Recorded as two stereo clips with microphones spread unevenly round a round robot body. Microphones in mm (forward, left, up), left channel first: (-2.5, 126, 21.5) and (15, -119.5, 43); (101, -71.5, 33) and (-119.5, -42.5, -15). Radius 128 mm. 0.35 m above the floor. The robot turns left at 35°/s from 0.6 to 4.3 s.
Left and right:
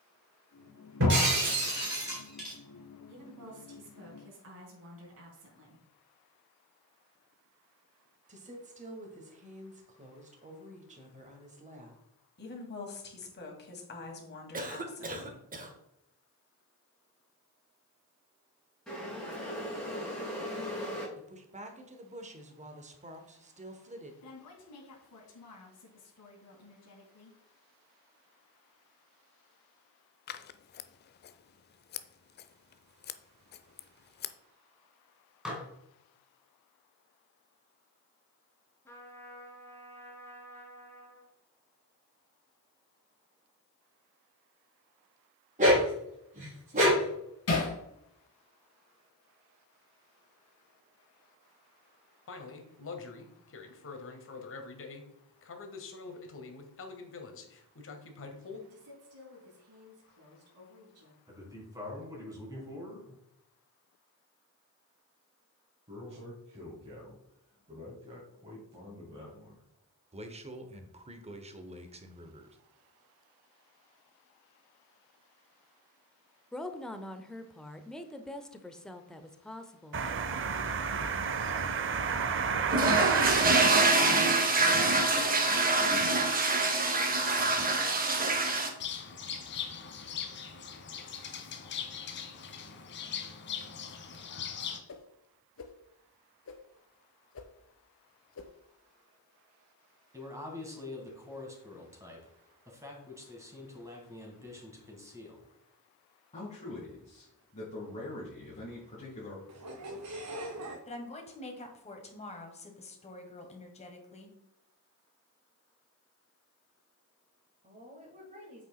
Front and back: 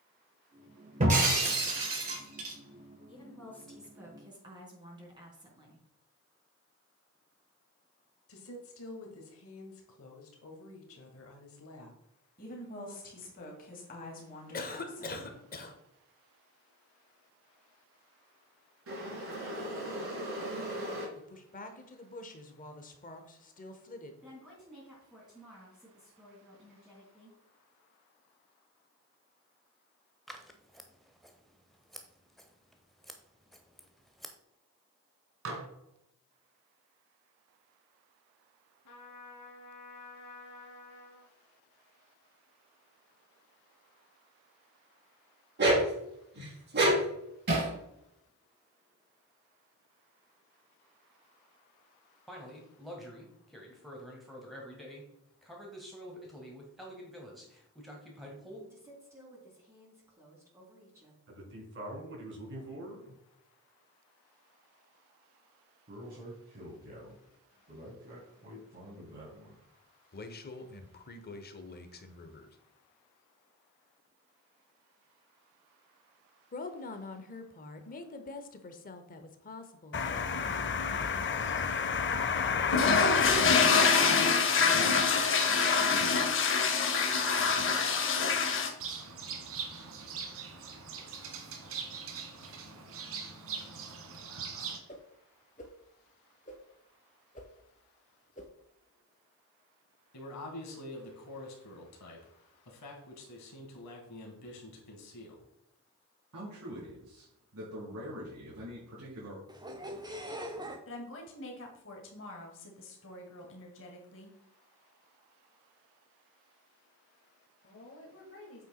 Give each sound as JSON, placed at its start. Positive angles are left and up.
{"t": 1.0, "sound": "breaking glass", "azimuth_deg": -130, "distance_m": 4.0}
{"t": 3.1, "sound": "a woman speaking", "azimuth_deg": -80, "distance_m": 4.0}
{"t": 8.3, "sound": "a woman speaking", "azimuth_deg": -25, "distance_m": 2.0}
{"t": 12.4, "sound": "a woman speaking", "azimuth_deg": 55, "distance_m": 2.5}
{"t": 14.5, "sound": "a cough", "azimuth_deg": -45, "distance_m": 1.7}
{"t": 18.9, "sound": "boiling", "azimuth_deg": 180, "distance_m": 5.5}
{"t": 21.2, "sound": "a woman speaking", "azimuth_deg": -45, "distance_m": 1.2}
{"t": 24.2, "sound": "a woman speaking", "azimuth_deg": 90, "distance_m": 2.5}
{"t": 30.3, "sound": "scissors", "azimuth_deg": 95, "distance_m": 0.6}
{"t": 35.5, "sound": "dishes clattering", "azimuth_deg": -175, "distance_m": 2.5}
{"t": 38.9, "sound": "a trumpet", "azimuth_deg": 15, "distance_m": 1.8}
{"t": 45.6, "sound": "a dog barking", "azimuth_deg": -150, "distance_m": 5.0}
{"t": 47.5, "sound": "hammering", "azimuth_deg": 125, "distance_m": 5.0}
{"t": 52.3, "sound": "a man speaking", "azimuth_deg": 90, "distance_m": 1.9}
{"t": 58.7, "sound": "a woman speaking", "azimuth_deg": -115, "distance_m": 4.5}
{"t": 61.3, "sound": "a man speaking", "azimuth_deg": -165, "distance_m": 4.0}
{"t": 65.9, "sound": "a man speaking", "azimuth_deg": -150, "distance_m": 3.0}
{"t": 70.1, "sound": "a man speaking", "azimuth_deg": -35, "distance_m": 1.1}
{"t": 76.5, "sound": "a woman speaking", "azimuth_deg": 20, "distance_m": 0.9}
{"t": 79.9, "sound": "a bird", "azimuth_deg": -50, "distance_m": 0.7}
{"t": 82.7, "sound": "a toilet flushing", "azimuth_deg": -35, "distance_m": 1.4}
{"t": 88.8, "sound": "a bird", "azimuth_deg": 140, "distance_m": 1.4}
{"t": 94.9, "sound": "a whoosh", "azimuth_deg": 55, "distance_m": 1.2}
{"t": 100.1, "sound": "a man speaking", "azimuth_deg": -5, "distance_m": 2.5}
{"t": 106.3, "sound": "a man speaking", "azimuth_deg": 155, "distance_m": 4.0}
{"t": 109.5, "sound": "a squeak", "azimuth_deg": -115, "distance_m": 2.0}
{"t": 110.9, "sound": "a woman speaking", "azimuth_deg": 35, "distance_m": 2.0}
{"t": 117.6, "sound": "a woman speaking", "azimuth_deg": -30, "distance_m": 2.0}